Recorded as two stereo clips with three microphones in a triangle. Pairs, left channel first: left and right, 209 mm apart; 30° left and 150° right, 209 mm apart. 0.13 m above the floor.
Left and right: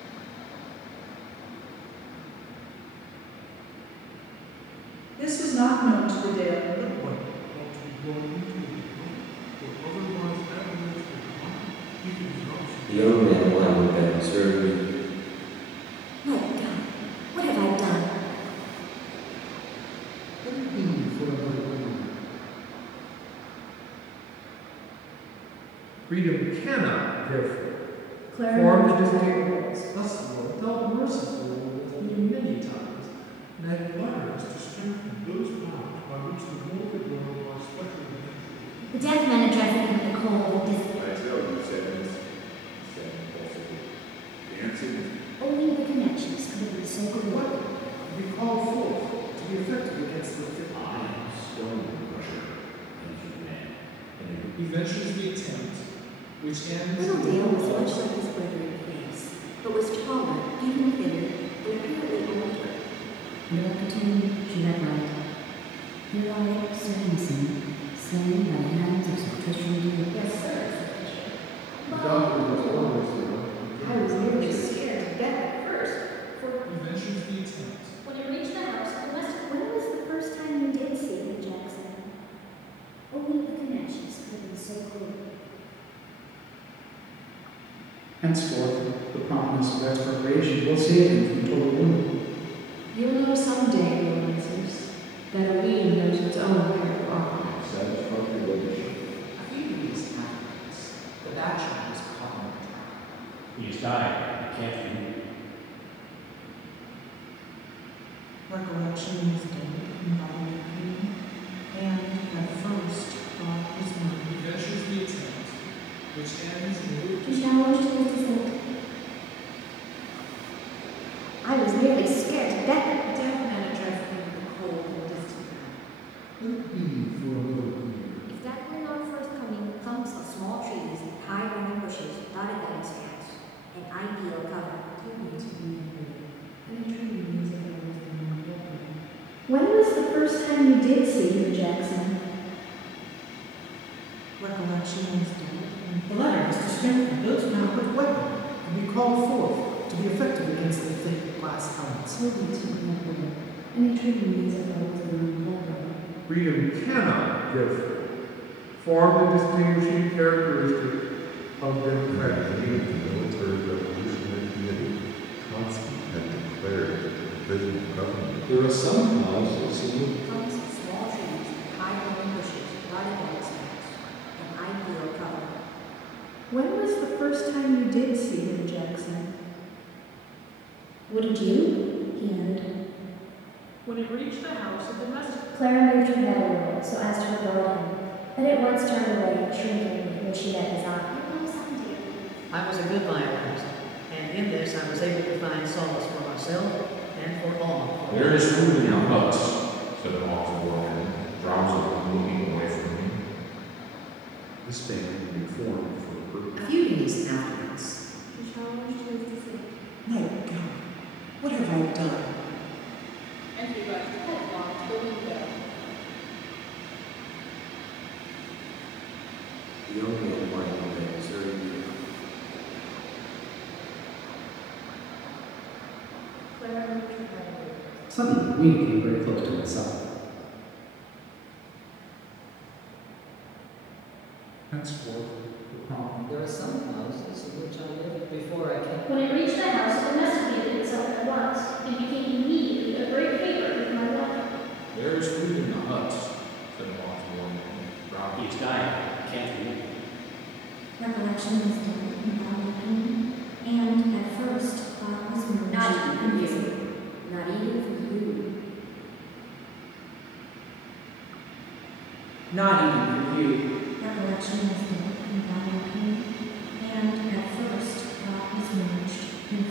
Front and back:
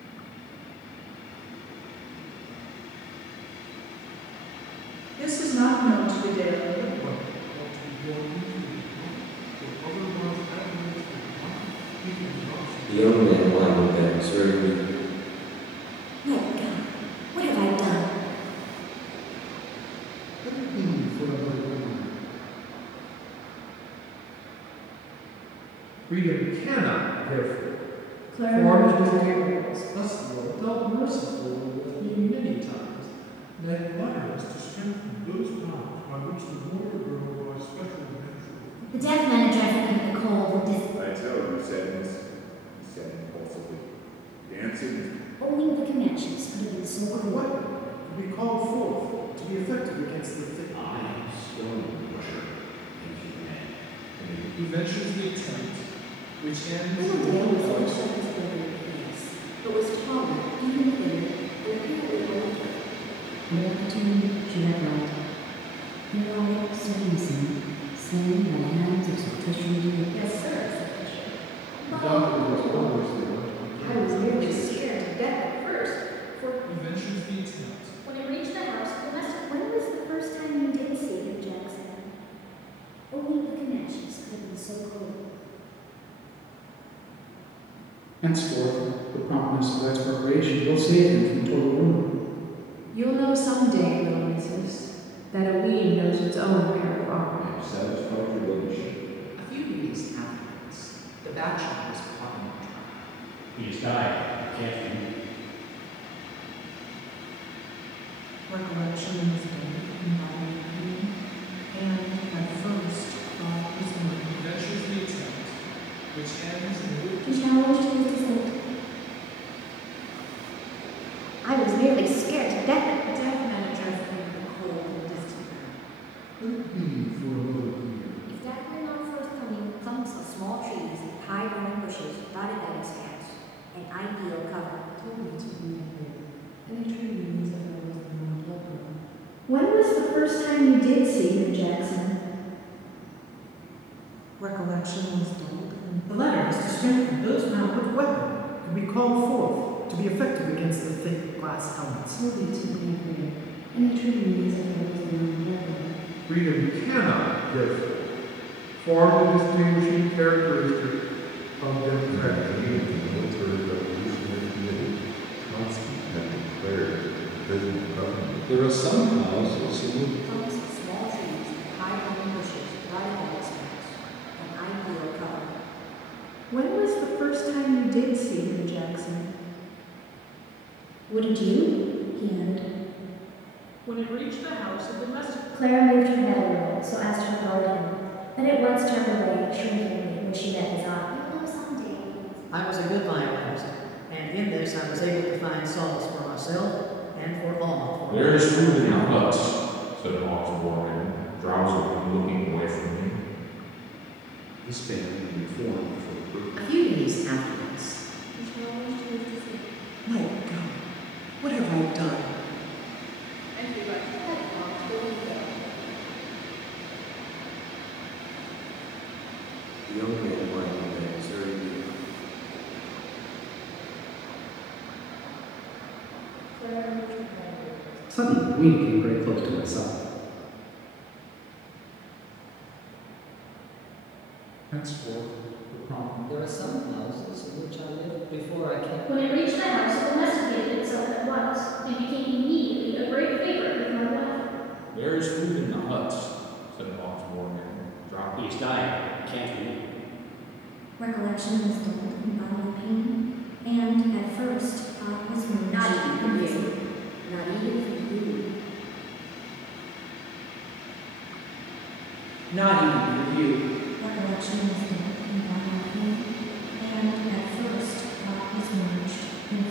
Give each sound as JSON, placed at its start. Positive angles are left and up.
{"t": 5.2, "sound": "a woman speaking", "azimuth_deg": 130, "distance_m": 1.5}
{"t": 6.7, "sound": "a man speaking", "azimuth_deg": -150, "distance_m": 1.3}
{"t": 12.9, "sound": "a man speaking", "azimuth_deg": -25, "distance_m": 1.8}
{"t": 16.2, "sound": "a woman speaking", "azimuth_deg": -135, "distance_m": 1.1}
{"t": 20.4, "sound": "a man speaking", "azimuth_deg": -100, "distance_m": 1.3}
{"t": 26.1, "sound": "a man speaking", "azimuth_deg": -175, "distance_m": 1.6}
{"t": 28.3, "sound": "a woman speaking", "azimuth_deg": -20, "distance_m": 1.8}
{"t": 29.9, "sound": "a man speaking", "azimuth_deg": -145, "distance_m": 1.6}
{"t": 33.9, "sound": "a man speaking", "azimuth_deg": -45, "distance_m": 2.0}
{"t": 38.9, "sound": "a woman speaking", "azimuth_deg": -10, "distance_m": 1.1}
{"t": 41.0, "sound": "a man speaking", "azimuth_deg": -80, "distance_m": 1.4}
{"t": 45.4, "sound": "a woman speaking", "azimuth_deg": 10, "distance_m": 1.2}
{"t": 47.1, "sound": "a man speaking", "azimuth_deg": 90, "distance_m": 2.5}
{"t": 50.7, "sound": "a man speaking", "azimuth_deg": -10, "distance_m": 2.0}
{"t": 54.6, "sound": "a man speaking", "azimuth_deg": -70, "distance_m": 1.3}
{"t": 57.0, "sound": "a woman speaking", "azimuth_deg": 180, "distance_m": 1.1}
{"t": 63.5, "sound": "a woman speaking", "azimuth_deg": 180, "distance_m": 1.3}
{"t": 70.1, "sound": "a woman speaking", "azimuth_deg": 30, "distance_m": 1.7}
{"t": 71.9, "sound": "a man speaking", "azimuth_deg": 30, "distance_m": 1.2}
{"t": 73.8, "sound": "a woman speaking", "azimuth_deg": -110, "distance_m": 1.4}
{"t": 76.7, "sound": "a man speaking", "azimuth_deg": 25, "distance_m": 2.5}
{"t": 78.0, "sound": "a woman speaking", "azimuth_deg": -120, "distance_m": 1.6}
{"t": 79.5, "sound": "a woman speaking", "azimuth_deg": -125, "distance_m": 1.1}
{"t": 83.1, "sound": "a woman speaking", "azimuth_deg": 100, "distance_m": 2.0}
{"t": 88.2, "sound": "a man speaking", "azimuth_deg": -20, "distance_m": 1.8}
{"t": 92.9, "sound": "a woman speaking", "azimuth_deg": -90, "distance_m": 1.4}
{"t": 97.4, "sound": "a man speaking", "azimuth_deg": 40, "distance_m": 1.4}
{"t": 99.3, "sound": "a woman speaking", "azimuth_deg": -115, "distance_m": 1.5}
{"t": 103.6, "sound": "a man speaking", "azimuth_deg": 20, "distance_m": 2.5}
{"t": 108.5, "sound": "a woman speaking", "azimuth_deg": 85, "distance_m": 1.2}
{"t": 114.3, "sound": "a man speaking", "azimuth_deg": 110, "distance_m": 2.0}
{"t": 117.2, "sound": "a woman speaking", "azimuth_deg": -95, "distance_m": 1.5}
{"t": 121.4, "sound": "a woman speaking", "azimuth_deg": 135, "distance_m": 1.1}
{"t": 123.1, "sound": "a woman speaking", "azimuth_deg": -35, "distance_m": 1.6}
{"t": 126.4, "sound": "a man speaking", "azimuth_deg": 135, "distance_m": 2.5}
{"t": 128.3, "sound": "a woman speaking", "azimuth_deg": 5, "distance_m": 1.1}
{"t": 129.8, "sound": "a woman speaking", "azimuth_deg": 145, "distance_m": 1.3}
{"t": 135.0, "sound": "a woman speaking", "azimuth_deg": -105, "distance_m": 2.0}
{"t": 139.5, "sound": "a woman speaking", "azimuth_deg": 0, "distance_m": 1.5}
{"t": 144.4, "sound": "a woman speaking", "azimuth_deg": -105, "distance_m": 1.1}
{"t": 146.1, "sound": "a man speaking", "azimuth_deg": 90, "distance_m": 1.9}
{"t": 147.7, "sound": "a man speaking", "azimuth_deg": -85, "distance_m": 1.0}
{"t": 152.2, "sound": "a woman speaking", "azimuth_deg": 75, "distance_m": 1.7}
{"t": 156.3, "sound": "a man speaking", "azimuth_deg": 50, "distance_m": 1.3}
{"t": 162.1, "sound": "a man speaking", "azimuth_deg": 150, "distance_m": 1.3}
{"t": 168.5, "sound": "a man speaking", "azimuth_deg": 115, "distance_m": 1.5}
{"t": 170.2, "sound": "a woman speaking", "azimuth_deg": 155, "distance_m": 1.3}
{"t": 176.5, "sound": "a woman speaking", "azimuth_deg": 75, "distance_m": 1.0}
{"t": 181.1, "sound": "a woman speaking", "azimuth_deg": 70, "distance_m": 1.9}
{"t": 183.9, "sound": "a woman speaking", "azimuth_deg": 35, "distance_m": 1.1}
{"t": 185.5, "sound": "a woman speaking", "azimuth_deg": 15, "distance_m": 2.0}
{"t": 191.1, "sound": "a woman speaking", "azimuth_deg": 15, "distance_m": 1.7}
{"t": 192.5, "sound": "a man speaking", "azimuth_deg": -10, "distance_m": 1.1}
{"t": 198.1, "sound": "a man speaking", "azimuth_deg": 70, "distance_m": 1.9}
{"t": 204.6, "sound": "a man speaking", "azimuth_deg": -130, "distance_m": 1.1}
{"t": 206.6, "sound": "a woman speaking", "azimuth_deg": -70, "distance_m": 1.6}
{"t": 208.3, "sound": "a woman speaking", "azimuth_deg": -155, "distance_m": 1.4}
{"t": 210.1, "sound": "a woman speaking", "azimuth_deg": -70, "distance_m": 1.1}
{"t": 213.6, "sound": "a woman speaking", "azimuth_deg": 140, "distance_m": 1.6}
{"t": 219.9, "sound": "a man speaking", "azimuth_deg": -120, "distance_m": 1.1}
{"t": 226.5, "sound": "a woman speaking", "azimuth_deg": -170, "distance_m": 1.2}
{"t": 228.1, "sound": "a man speaking", "azimuth_deg": -65, "distance_m": 1.3}
{"t": 234.7, "sound": "a man speaking", "azimuth_deg": 150, "distance_m": 1.8}
{"t": 236.3, "sound": "a man speaking", "azimuth_deg": 45, "distance_m": 1.3}
{"t": 239.1, "sound": "a woman speaking", "azimuth_deg": 85, "distance_m": 1.8}
{"t": 244.9, "sound": "a man speaking", "azimuth_deg": 50, "distance_m": 1.2}
{"t": 248.4, "sound": "a man speaking", "azimuth_deg": 85, "distance_m": 1.7}
{"t": 251.0, "sound": "a woman speaking", "azimuth_deg": 95, "distance_m": 2.0}
{"t": 255.7, "sound": "a woman speaking", "azimuth_deg": 100, "distance_m": 1.6}
{"t": 262.5, "sound": "a woman speaking", "azimuth_deg": 20, "distance_m": 1.7}
{"t": 264.0, "sound": "a woman speaking", "azimuth_deg": -100, "distance_m": 1.8}